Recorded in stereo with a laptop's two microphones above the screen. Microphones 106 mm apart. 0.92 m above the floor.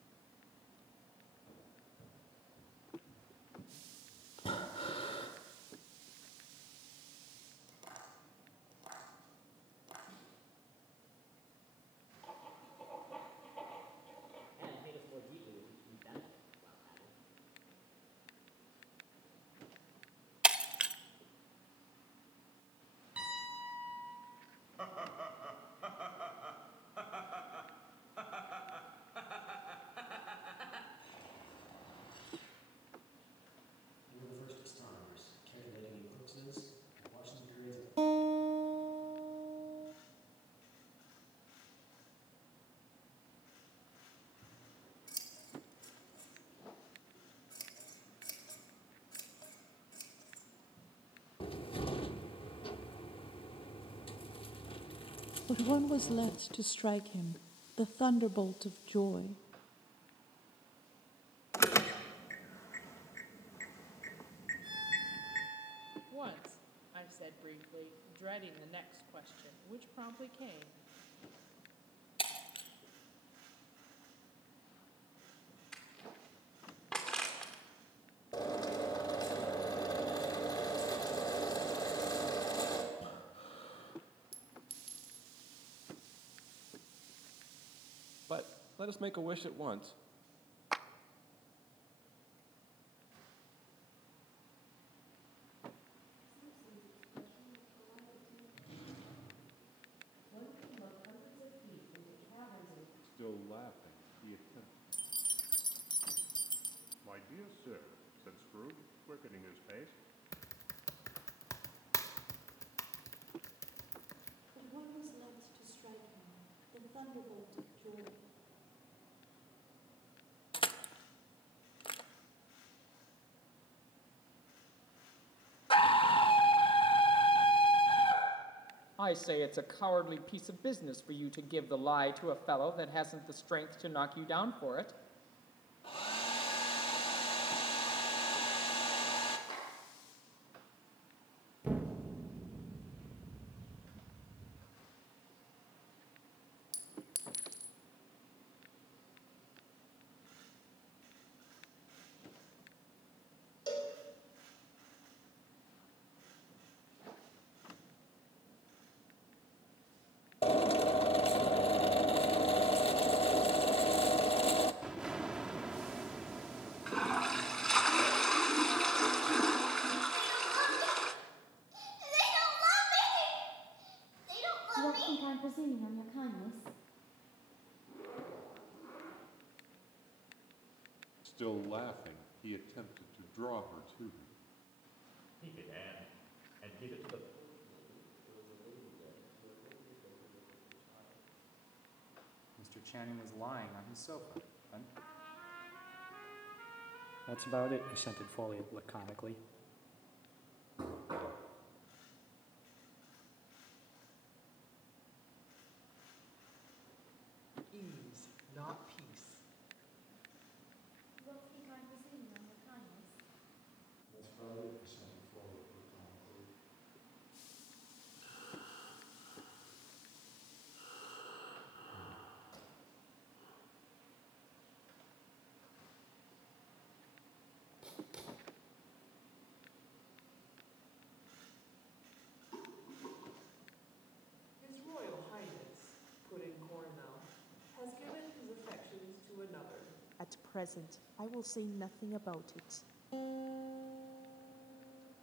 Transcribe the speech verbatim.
But one was less to strike him, the thunderbolt of joy. Once, I said briefly, dreading the next question, which promptly came. But let us make a wish at once. Still laughing, he attempted. My dear sir, said Scrooge, quickening his pace. But one was left to strike him, the thunderbolt of joy. I say it's a cowardly piece of business for you to give the lie to a fellow that hasn't the strength to knock you down for it. Presuming on your kindness. Still laughing, he attempted to draw her to him. He began, and give it to the... Mister Channing was lying on his sofa. Huh? That's about it, assented Foley laconically. Ease, not peace. You won't think I'm presuming on your kindness. That's probably a percent forward laconically. His Royal Highness, put in Cornell, has given his affections to another. At present, I will say nothing about it.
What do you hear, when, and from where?
1.5 s footsteps: 75° left (ahead or behind), 9 m; by 4.2 s 85° left, 10.5 m
4.4 s breathing: 70° left (ahead or behind), 2.0 m
7.7 s tapping: 50° right (ahead or behind), 4.5 m
10.1 s a snare drum: 10° left (ahead or behind), 5 m
12.2 s writing: 5° left (ahead or behind), 7.5 m
14.6 s a man speaking: 25° right (ahead or behind), 4 m
20.4 s breaking glass: 10° right (ahead or behind), 1.0 m
23.2 s a piano: 10° right (ahead or behind), 8 m
24.8 s laughter: 10° right (ahead or behind), 5.5 m
31.0 s a whoosh: 55° left (ahead or behind), 5 m
34.1 s a man speaking: 80° left, 7.5 m
38.0 s a guitar: 85° right, 1.3 m
44.4 s scissors: 45° left (ahead or behind), 2 m
51.4 s a cupboard door: 60° left (ahead or behind), 0.7 m
55.5 s a woman speaking: 60° left (ahead or behind), 0.5 m
61.5 s an alarm: 30° left (ahead or behind), 1.4 m
64.6 s a violin: 50° right (ahead or behind), 4.5 m
66.1 s a woman speaking: 60° right (ahead or behind), 1.5 m
72.2 s breaking glass: 60° left (ahead or behind), 1.7 m
75.7 s crushing: 5° left (ahead or behind), 2.5 m
78.3 s a drill: 40° left (ahead or behind), 2.5 m
82.9 s breathing: 80° left, 3.5 m
84.3 s a clink: 65° left (ahead or behind), 1.7 m
88.3 s a man speaking: 60° right (ahead or behind), 0.8 m
90.7 s a clap: centre (ahead or behind), 0.8 m
96.3 s a woman speaking: 40° left (ahead or behind), 8 m
98.5 s a drawer: 80° left, 8.5 m
100.3 s a woman speaking: 75° left (ahead or behind), 5.5 m
103.0 s a man speaking: 55° left (ahead or behind), 1.2 m
104.9 s keys jangling: 45° left (ahead or behind), 0.5 m
107.0 s a man speaking: 25° right (ahead or behind), 0.9 m
110.3 s typing on a keyboard: 30° left (ahead or behind), 0.9 m
114.5 s a woman speaking: 75° right (ahead or behind), 3.5 m
120.5 s crushing: 60° left (ahead or behind), 0.6 m
125.7 s a scream: 60° left (ahead or behind), 1.0 m
129.0 s a woman speaking: 45° left (ahead or behind), 0.8 m
135.8 s a hair dryer: 60° left (ahead or behind), 1.9 m
139.5 s a clap: 55° left (ahead or behind), 9.5 m
141.6 s an explosion: 15° right (ahead or behind), 1.2 m
146.7 s a clink: 40° right (ahead or behind), 1.5 m
153.7 s a cowbell: 45° left (ahead or behind), 3.5 m
160.4 s a drill: 75° left (ahead or behind), 0.9 m
164.8 s an explosion: 10° right (ahead or behind), 0.8 m
166.9 s a toilet flushing: 5° left (ahead or behind), 1.9 m
170.1 s crying: 35° right (ahead or behind), 5 m
174.8 s a woman speaking: 65° left (ahead or behind), 1.9 m
177.8 s a zipper: 25° left (ahead or behind), 5 m
181.2 s a man speaking: 65° left (ahead or behind), 1.6 m
185.4 s a man speaking: 5° left (ahead or behind), 4.5 m
187.4 s a man speaking: 80° right, 5 m
192.6 s a man speaking: 30° left (ahead or behind), 1.8 m
194.9 s a trumpet: 10° left (ahead or behind), 3.5 m
197.3 s a man speaking: 20° left (ahead or behind), 1.7 m
200.8 s knocking: 45° right (ahead or behind), 8.5 m
207.7 s a woman speaking: 10° right (ahead or behind), 3.5 m
211.2 s a woman speaking: 25° right (ahead or behind), 4 m
214.1 s a man speaking: 45° left (ahead or behind), 7.5 m
218.2 s breathing: 65° left (ahead or behind), 5 m
222.5 s a pop: 40° left (ahead or behind), 4 m
227.8 s writing: 10° right (ahead or behind), 3.5 m
232.5 s a rattle: 50° left (ahead or behind), 6.5 m
234.6 s a woman speaking: 25° left (ahead or behind), 3.5 m
240.2 s a woman speaking: 40° left (ahead or behind), 0.6 m
243.1 s a guitar: 70° left (ahead or behind), 1.2 m